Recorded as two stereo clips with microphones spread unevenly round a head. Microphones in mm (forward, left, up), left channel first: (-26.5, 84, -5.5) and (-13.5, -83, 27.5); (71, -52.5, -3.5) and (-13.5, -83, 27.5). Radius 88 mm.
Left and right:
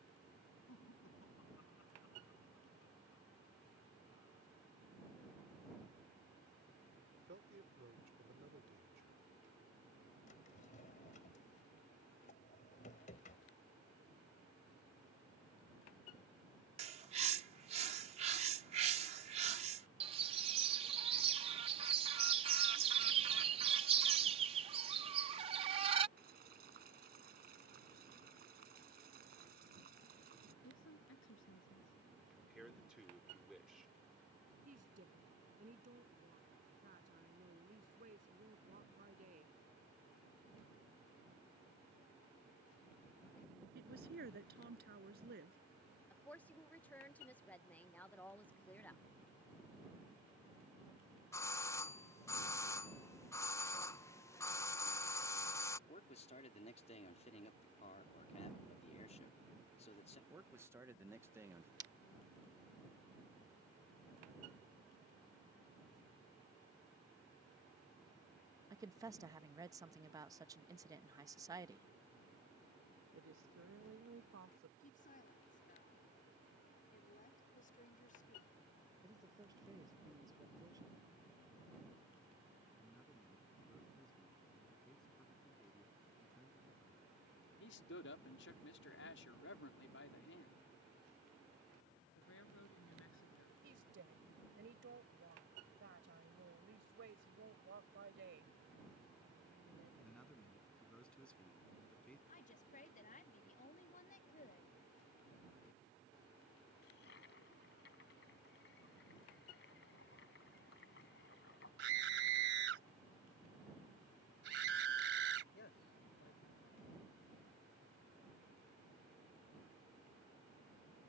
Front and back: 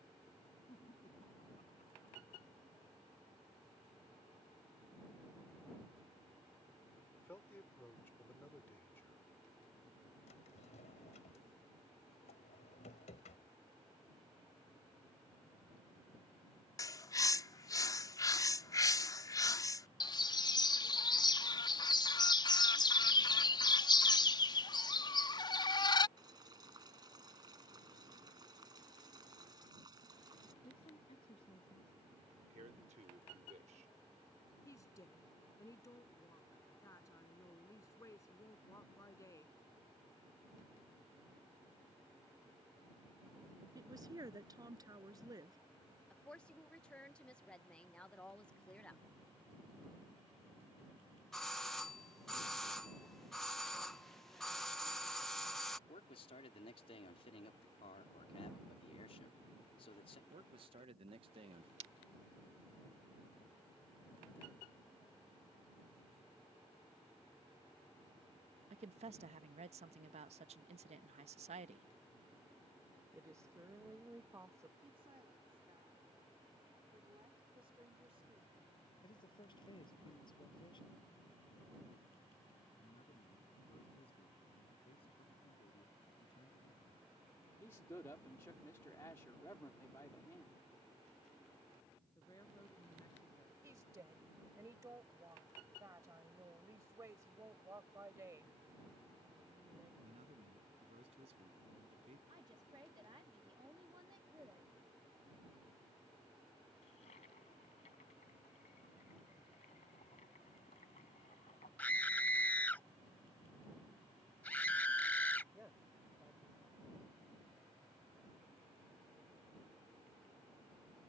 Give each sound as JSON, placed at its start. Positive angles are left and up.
{"t": 0.7, "sound": "laughter", "azimuth_deg": 75}
{"t": 7.1, "sound": "a man speaking", "azimuth_deg": -50}
{"t": 10.3, "sound": "a drawer", "azimuth_deg": 40}
{"t": 16.8, "sound": "a bird", "azimuth_deg": -40}
{"t": 20.0, "sound": "a bird", "azimuth_deg": -25}
{"t": 26.2, "sound": "boiling", "azimuth_deg": -120}
{"t": 30.6, "sound": "a woman speaking", "azimuth_deg": 75}
{"t": 32.2, "sound": "a man speaking", "azimuth_deg": -175}
{"t": 34.6, "sound": "a woman speaking", "azimuth_deg": -35}
{"t": 43.8, "sound": "a woman speaking", "azimuth_deg": -115}
{"t": 46.1, "sound": "a woman speaking", "azimuth_deg": 40}
{"t": 51.3, "sound": "a doorbell", "azimuth_deg": 65}
{"t": 55.9, "sound": "a man speaking", "azimuth_deg": 40}
{"t": 60.3, "sound": "a man speaking", "azimuth_deg": -165}
{"t": 61.8, "sound": "breaking glass", "azimuth_deg": -155}
{"t": 68.7, "sound": "a woman speaking", "azimuth_deg": -160}
{"t": 73.1, "sound": "a woman speaking", "azimuth_deg": -95}
{"t": 74.8, "sound": "a woman speaking", "azimuth_deg": 135}
{"t": 79.0, "sound": "a man speaking", "azimuth_deg": -15}
{"t": 82.8, "sound": "a man speaking", "azimuth_deg": 5}
{"t": 87.6, "sound": "a man speaking", "azimuth_deg": 95}
{"t": 92.2, "sound": "a woman speaking", "azimuth_deg": 95}
{"t": 93.6, "sound": "a woman speaking", "azimuth_deg": -105}
{"t": 100.0, "sound": "a man speaking", "azimuth_deg": 180}
{"t": 102.3, "sound": "a woman speaking", "azimuth_deg": 130}
{"t": 106.8, "sound": "a toilet flushing", "azimuth_deg": 60}
{"t": 111.8, "sound": "a scream", "azimuth_deg": -55}
{"t": 115.5, "sound": "a man speaking", "azimuth_deg": 120}